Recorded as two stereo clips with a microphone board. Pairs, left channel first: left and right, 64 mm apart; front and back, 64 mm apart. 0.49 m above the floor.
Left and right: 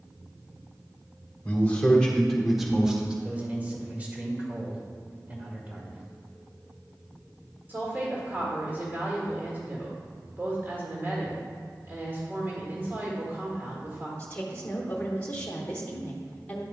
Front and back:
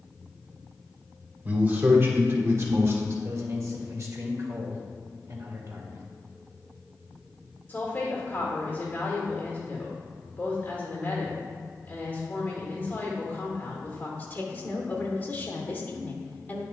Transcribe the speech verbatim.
We will search into its most... It was an instant of extreme cold and utter darkness. Sulfate of copper is a valuable antidote, both as an emetic and as forming an insoluble compound with... Take this note over to Missus Shavis, keep me, and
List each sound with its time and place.
1.4 s a man speaking: 135° left, 1.3 m; by 3.1 s 160° right, 1.4 m
3.2 s a man speaking: 150° right, 1.6 m
7.7 s a woman speaking: 45° right, 1.6 m
14.2 s a woman speaking: 35° left, 0.9 m